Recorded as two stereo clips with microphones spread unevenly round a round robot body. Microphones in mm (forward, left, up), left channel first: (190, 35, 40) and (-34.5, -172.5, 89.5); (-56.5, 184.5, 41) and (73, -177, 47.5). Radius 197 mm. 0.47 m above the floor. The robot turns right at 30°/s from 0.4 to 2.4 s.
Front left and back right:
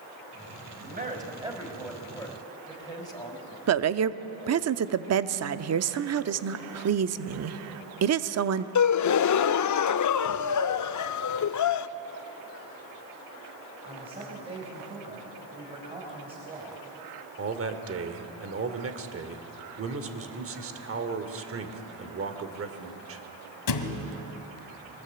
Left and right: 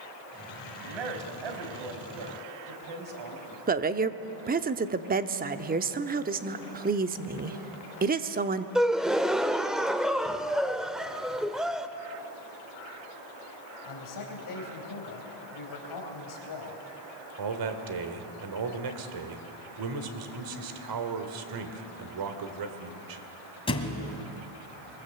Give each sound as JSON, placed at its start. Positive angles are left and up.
{"t": 0.8, "sound": "a man speaking", "azimuth_deg": -80, "distance_m": 3.5}
{"t": 3.7, "sound": "a woman speaking", "azimuth_deg": -125, "distance_m": 0.8}
{"t": 8.8, "sound": "a gasp", "azimuth_deg": 20, "distance_m": 0.6}
{"t": 13.8, "sound": "a man speaking", "azimuth_deg": 145, "distance_m": 3.0}
{"t": 17.4, "sound": "a man speaking", "azimuth_deg": -90, "distance_m": 2.0}
{"t": 23.7, "sound": "a thud", "azimuth_deg": 35, "distance_m": 1.8}